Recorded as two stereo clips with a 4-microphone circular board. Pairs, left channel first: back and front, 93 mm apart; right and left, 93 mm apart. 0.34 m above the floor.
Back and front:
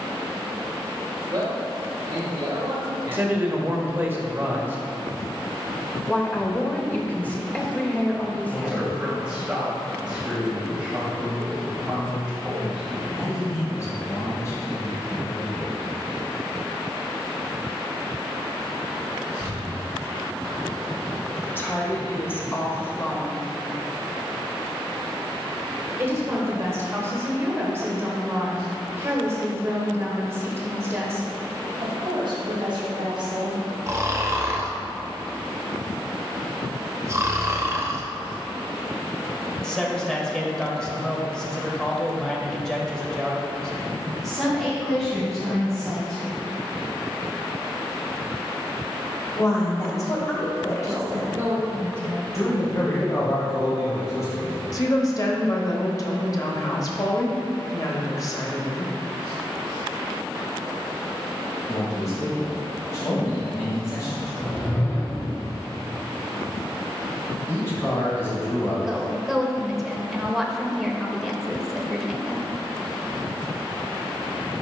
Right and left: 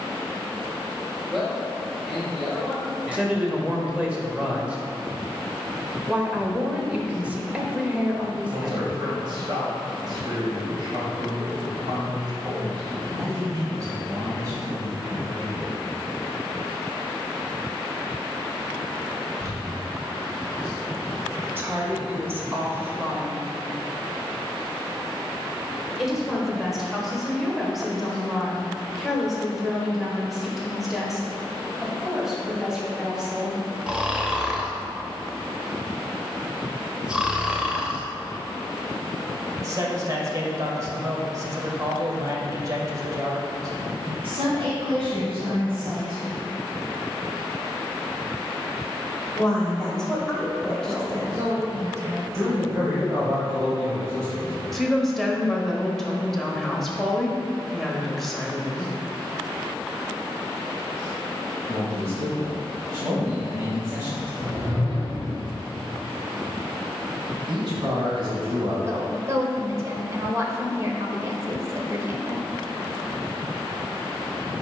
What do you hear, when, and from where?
1.3 s a man speaking: straight ahead, 1.2 m
3.1 s a man speaking: 35° left, 1.1 m
6.1 s a woman speaking: 140° left, 0.8 m
8.5 s a man speaking: 75° left, 2.5 m
13.1 s a man speaking: 130° left, 1.9 m
19.4 s crumpling: 50° left, 2.0 m
21.6 s a woman speaking: 135° left, 1.1 m
26.0 s a woman speaking: 5° left, 1.5 m
31.8 s a woman speaking: 5° left, 1.8 m
33.9 s snoring: 20° left, 0.8 m
39.6 s a man speaking: 105° left, 1.3 m
44.2 s a woman speaking: 90° left, 2.5 m
49.4 s a woman speaking: 170° right, 1.7 m
50.9 s a woman speaking: 55° left, 1.4 m
52.3 s a man speaking: 140° left, 1.7 m
54.7 s a woman speaking: 175° right, 1.1 m
61.7 s a man speaking: 140° left, 1.5 m
64.4 s a whoosh: 125° left, 1.5 m
67.5 s a man speaking: 115° left, 2 m
68.8 s a woman speaking: 85° left, 0.9 m